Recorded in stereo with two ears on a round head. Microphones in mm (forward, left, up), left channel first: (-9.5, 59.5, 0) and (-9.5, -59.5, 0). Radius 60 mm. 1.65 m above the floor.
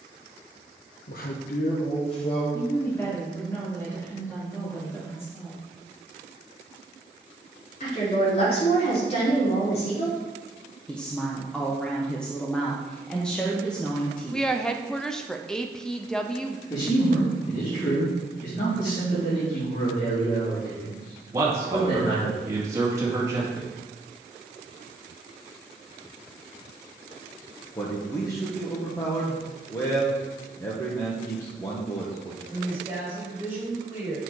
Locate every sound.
1.1 s a man speaking: 70° left (ahead or behind), 1.2 m; by 2.4 s 30° left (ahead or behind), 1.5 m
2.5 s a woman speaking: 20° left (ahead or behind), 2.5 m
7.8 s a woman speaking: 45° left (ahead or behind), 3 m
10.9 s a woman speaking: 5° left (ahead or behind), 0.8 m
14.3 s a woman speaking: 5° left (ahead or behind), 0.5 m
16.7 s a man speaking: 35° left (ahead or behind), 3 m
21.3 s a man speaking: 25° right (ahead or behind), 2.5 m
27.8 s a man speaking: 25° left (ahead or behind), 1.2 m
32.5 s a woman speaking: 15° right (ahead or behind), 3.5 m